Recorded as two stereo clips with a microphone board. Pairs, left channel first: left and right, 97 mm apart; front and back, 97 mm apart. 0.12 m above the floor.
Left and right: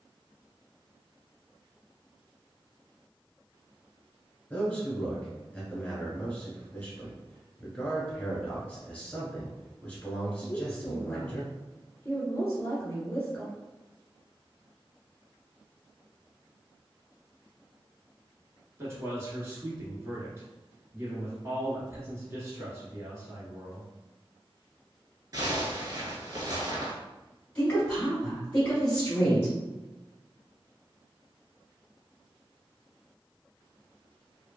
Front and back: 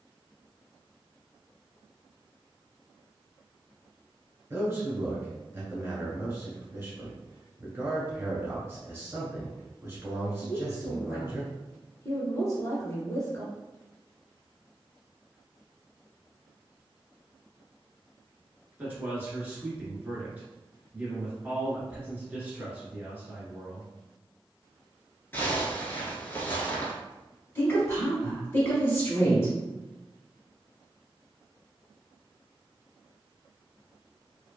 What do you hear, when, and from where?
4.5 s a man speaking: 150° left, 1.4 m
10.4 s a woman speaking: 35° left, 1.4 m
18.8 s a man speaking: 125° right, 1.3 m
25.3 s a zipper: 60° right, 0.8 m
27.6 s a woman speaking: 25° left, 1.5 m